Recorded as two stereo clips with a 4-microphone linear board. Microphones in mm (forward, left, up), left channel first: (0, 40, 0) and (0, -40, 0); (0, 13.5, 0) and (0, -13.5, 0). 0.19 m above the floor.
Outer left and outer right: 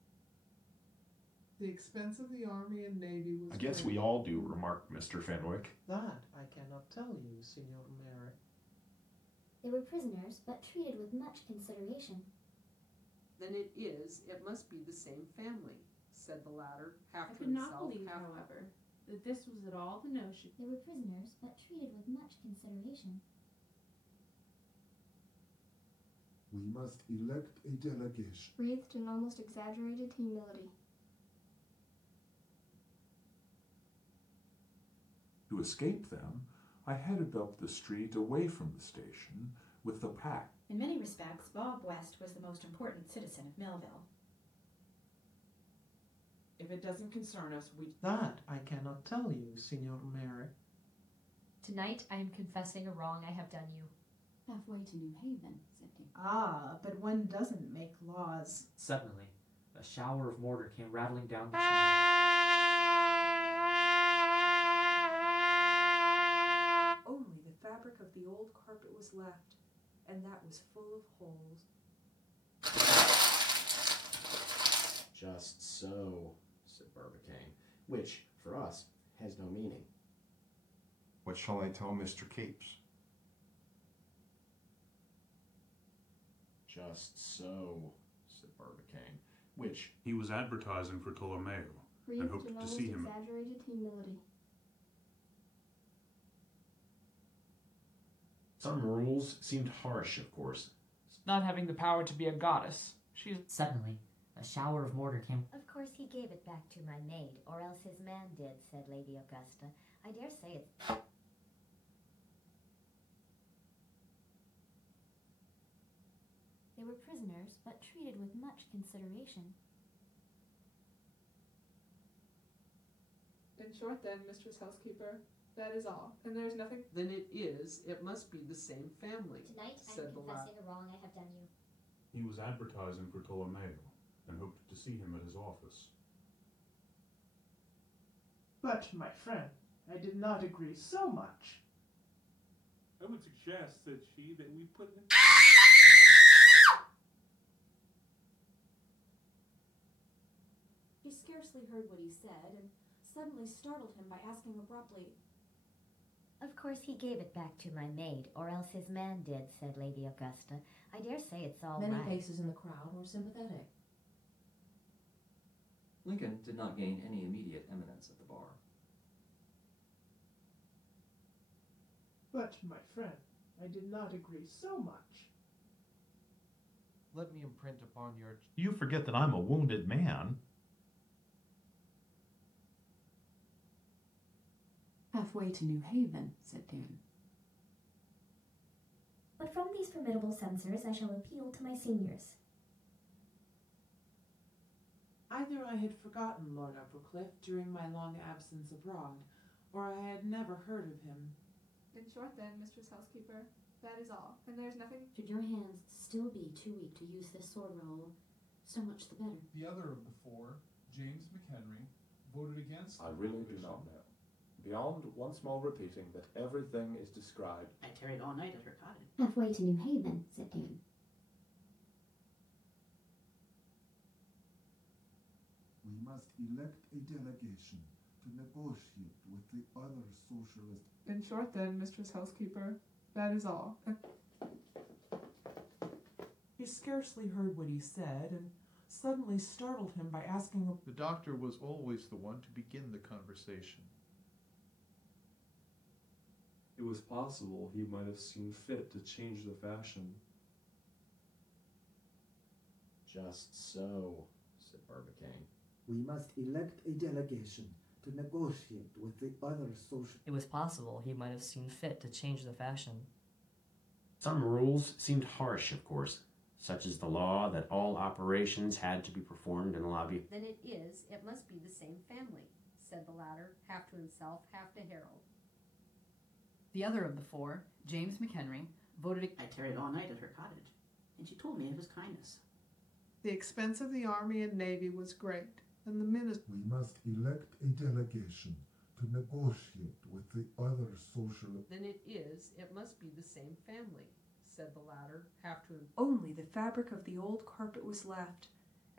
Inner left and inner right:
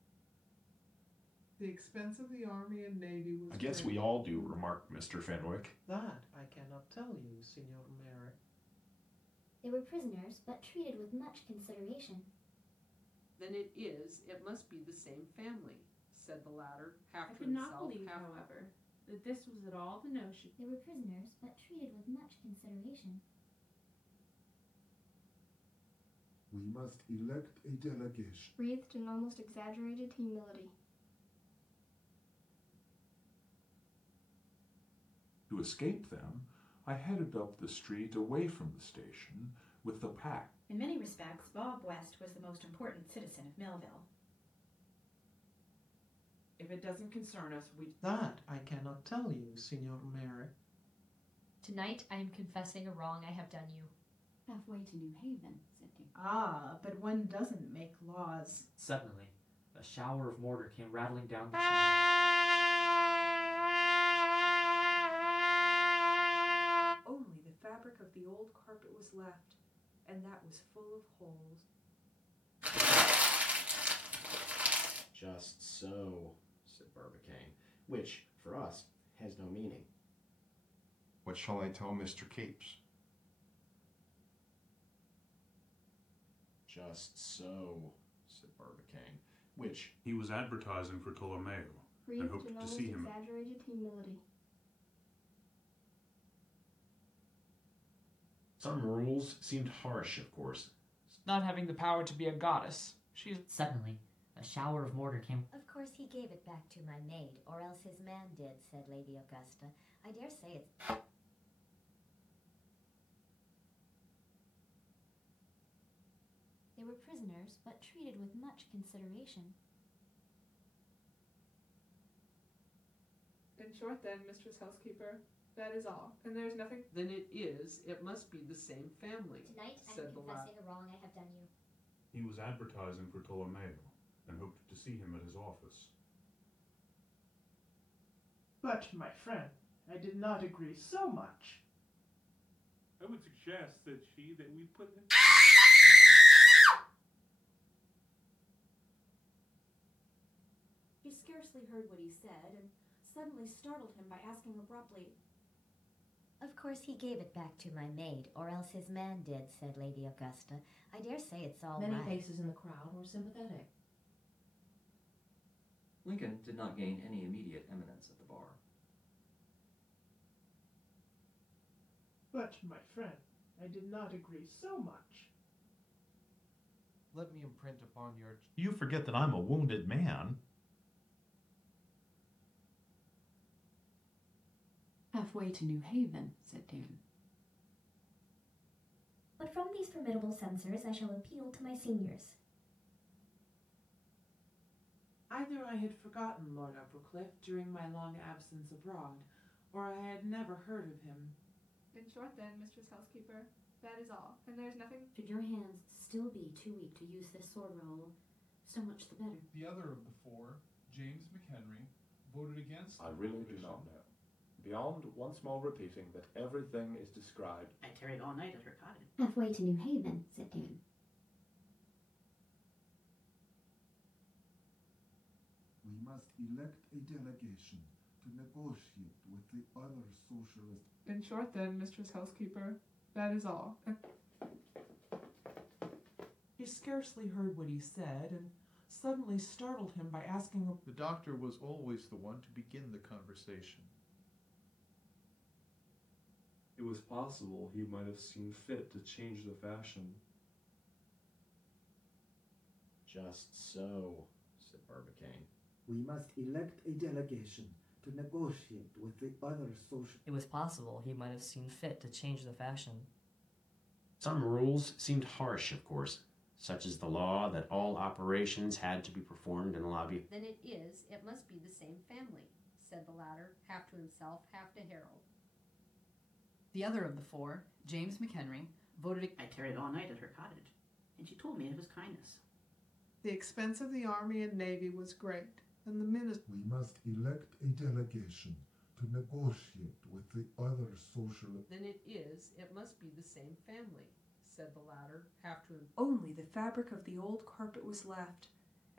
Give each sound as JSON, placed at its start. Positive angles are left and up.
{"t": 1.6, "sound": "a woman speaking", "side_deg": -60, "distance_m": 2.5}
{"t": 3.5, "sound": "a man speaking", "side_deg": 20, "distance_m": 1.8}
{"t": 5.9, "sound": "a woman speaking", "side_deg": 55, "distance_m": 3.5}
{"t": 9.6, "sound": "a woman speaking", "side_deg": 45, "distance_m": 3.0}
{"t": 13.4, "sound": "a woman speaking", "side_deg": -40, "distance_m": 1.4}
{"t": 17.3, "sound": "a woman speaking", "side_deg": 55, "distance_m": 3.5}
{"t": 20.6, "sound": "a woman speaking", "side_deg": 65, "distance_m": 2.5}
{"t": 26.5, "sound": "a man speaking", "side_deg": 60, "distance_m": 3.0}
{"t": 28.6, "sound": "a woman speaking", "side_deg": 45, "distance_m": 1.6}
{"t": 35.5, "sound": "a man speaking", "side_deg": 35, "distance_m": 1.8}
{"t": 40.7, "sound": "a woman speaking", "side_deg": 55, "distance_m": 4.0}
{"t": 46.6, "sound": "a woman speaking", "side_deg": 60, "distance_m": 3.0}
{"t": 48.0, "sound": "a woman speaking", "side_deg": 25, "distance_m": 1.6}
{"t": 51.6, "sound": "a woman speaking", "side_deg": -30, "distance_m": 1.5}
{"t": 54.5, "sound": "a woman speaking", "side_deg": 60, "distance_m": 4.0}
{"t": 56.1, "sound": "a woman speaking", "side_deg": -45, "distance_m": 1.6}
{"t": 58.8, "sound": "a man speaking", "side_deg": 35, "distance_m": 2.0}
{"t": 61.5, "sound": "a trumpet", "side_deg": -10, "distance_m": 0.6}
{"t": 67.0, "sound": "a woman speaking", "side_deg": -50, "distance_m": 1.8}
{"t": 72.6, "sound": "crumpling", "side_deg": -65, "distance_m": 1.8}
{"t": 75.1, "sound": "a man speaking", "side_deg": 40, "distance_m": 3.0}
{"t": 81.3, "sound": "a man speaking", "side_deg": -35, "distance_m": 1.3}
{"t": 86.7, "sound": "a man speaking", "side_deg": 20, "distance_m": 1.6}
{"t": 90.0, "sound": "a man speaking", "side_deg": -5, "distance_m": 1.6}
{"t": 92.1, "sound": "a woman speaking", "side_deg": 65, "distance_m": 4.0}
{"t": 98.6, "sound": "a man speaking", "side_deg": -30, "distance_m": 1.7}
{"t": 101.3, "sound": "a woman speaking", "side_deg": 20, "distance_m": 1.1}
{"t": 103.5, "sound": "a man speaking", "side_deg": -40, "distance_m": 1.6}
{"t": 105.5, "sound": "a woman speaking", "side_deg": 15, "distance_m": 1.5}
{"t": 110.8, "sound": "a thud", "side_deg": -75, "distance_m": 1.9}
{"t": 116.8, "sound": "a woman speaking", "side_deg": 25, "distance_m": 1.3}
{"t": 123.6, "sound": "a woman speaking", "side_deg": 65, "distance_m": 3.5}
{"t": 126.9, "sound": "a woman speaking", "side_deg": 50, "distance_m": 2.0}
{"t": 129.4, "sound": "a woman speaking", "side_deg": 70, "distance_m": 3.5}
{"t": 132.1, "sound": "a man speaking", "side_deg": 75, "distance_m": 4.5}
{"t": 138.6, "sound": "a woman speaking", "side_deg": 35, "distance_m": 2.0}
{"t": 143.0, "sound": "a man speaking", "side_deg": -60, "distance_m": 2.0}
{"t": 145.1, "sound": "a scream", "side_deg": -5, "distance_m": 1.0}
{"t": 151.0, "sound": "a woman speaking", "side_deg": 70, "distance_m": 4.0}
{"t": 156.4, "sound": "a woman speaking", "side_deg": 15, "distance_m": 1.0}
{"t": 161.8, "sound": "a woman speaking", "side_deg": 35, "distance_m": 3.0}
{"t": 166.1, "sound": "a man speaking", "side_deg": 55, "distance_m": 3.5}
{"t": 172.3, "sound": "a woman speaking", "side_deg": 55, "distance_m": 3.0}
{"t": 177.1, "sound": "a man speaking", "side_deg": -15, "distance_m": 1.1}
{"t": 178.6, "sound": "a man speaking", "side_deg": 15, "distance_m": 1.0}
{"t": 185.1, "sound": "a woman speaking", "side_deg": -35, "distance_m": 1.6}
{"t": 189.4, "sound": "a woman speaking", "side_deg": -30, "distance_m": 3.0}
{"t": 195.3, "sound": "a woman speaking", "side_deg": 65, "distance_m": 3.0}
{"t": 201.9, "sound": "a woman speaking", "side_deg": -45, "distance_m": 2.0}
{"t": 205.2, "sound": "a woman speaking", "side_deg": 65, "distance_m": 3.0}
{"t": 209.5, "sound": "a man speaking", "side_deg": 50, "distance_m": 4.5}
{"t": 213.0, "sound": "a man speaking", "side_deg": 50, "distance_m": 4.0}
{"t": 217.8, "sound": "a man speaking", "side_deg": 65, "distance_m": 3.0}
{"t": 219.2, "sound": "a woman speaking", "side_deg": 60, "distance_m": 3.0}
{"t": 225.8, "sound": "a man speaking", "side_deg": -45, "distance_m": 2.5}
{"t": 231.1, "sound": "a woman speaking", "side_deg": -40, "distance_m": 1.6}
{"t": 234.0, "sound": "running footsteps", "side_deg": 80, "distance_m": 3.5}
{"t": 236.6, "sound": "a woman speaking", "side_deg": 35, "distance_m": 1.1}
{"t": 240.9, "sound": "a man speaking", "side_deg": -5, "distance_m": 1.3}
{"t": 246.8, "sound": "a man speaking", "side_deg": 55, "distance_m": 3.5}
{"t": 253.1, "sound": "a man speaking", "side_deg": 55, "distance_m": 2.0}
{"t": 255.9, "sound": "a man speaking", "side_deg": -35, "distance_m": 2.0}
{"t": 260.3, "sound": "a man speaking", "side_deg": -5, "distance_m": 1.0}
{"t": 264.2, "sound": "a man speaking", "side_deg": 25, "distance_m": 1.2}
{"t": 270.3, "sound": "a woman speaking", "side_deg": -30, "distance_m": 1.1}
{"t": 276.7, "sound": "a man speaking", "side_deg": 20, "distance_m": 1.2}
{"t": 279.4, "sound": "a man speaking", "side_deg": -55, "distance_m": 2.0}
{"t": 283.2, "sound": "a woman speaking", "side_deg": 5, "distance_m": 1.1}
{"t": 286.5, "sound": "a man speaking", "side_deg": -30, "distance_m": 3.0}
{"t": 291.7, "sound": "a woman speaking", "side_deg": -10, "distance_m": 1.1}
{"t": 296.0, "sound": "a woman speaking", "side_deg": -10, "distance_m": 1.6}